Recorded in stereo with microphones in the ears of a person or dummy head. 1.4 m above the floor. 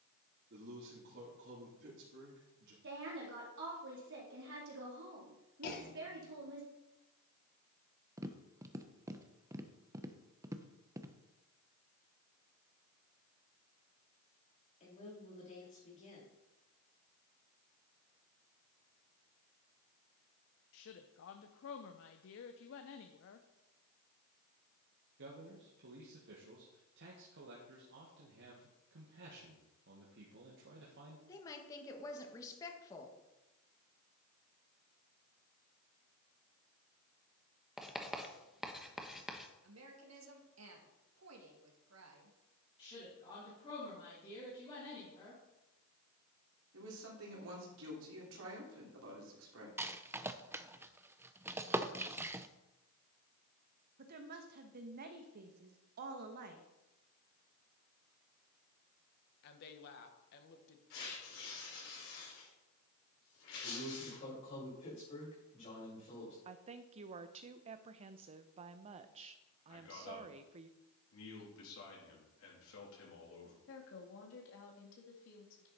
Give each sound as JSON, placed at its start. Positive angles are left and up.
{"t": 0.5, "sound": "a man speaking", "side_deg": -60, "distance_m": 3.5}
{"t": 2.8, "sound": "a woman speaking", "side_deg": -65, "distance_m": 3.0}
{"t": 5.6, "sound": "a clunk", "side_deg": 55, "distance_m": 1.7}
{"t": 8.2, "sound": "tapping", "side_deg": -15, "distance_m": 0.7}
{"t": 14.8, "sound": "a woman speaking", "side_deg": 40, "distance_m": 3.0}
{"t": 20.7, "sound": "a woman speaking", "side_deg": 70, "distance_m": 0.8}
{"t": 25.2, "sound": "a man speaking", "side_deg": -65, "distance_m": 1.7}
{"t": 31.3, "sound": "a woman speaking", "side_deg": 20, "distance_m": 1.6}
{"t": 37.8, "sound": "writing", "side_deg": 0, "distance_m": 1.1}
{"t": 39.6, "sound": "a woman speaking", "side_deg": -85, "distance_m": 2.0}
{"t": 42.8, "sound": "a woman speaking", "side_deg": 30, "distance_m": 3.5}
{"t": 46.7, "sound": "a woman speaking", "side_deg": -75, "distance_m": 3.0}
{"t": 49.8, "sound": "a rattle", "side_deg": -10, "distance_m": 0.5}
{"t": 54.0, "sound": "a woman speaking", "side_deg": -50, "distance_m": 1.2}
{"t": 59.4, "sound": "a woman speaking", "side_deg": 60, "distance_m": 1.5}
{"t": 60.9, "sound": "tearing paper", "side_deg": 65, "distance_m": 5.0}
{"t": 63.6, "sound": "a man speaking", "side_deg": 45, "distance_m": 5.5}
{"t": 66.5, "sound": "a woman speaking", "side_deg": -35, "distance_m": 0.7}
{"t": 69.7, "sound": "a man speaking", "side_deg": 80, "distance_m": 3.5}
{"t": 73.7, "sound": "a woman speaking", "side_deg": 75, "distance_m": 1.9}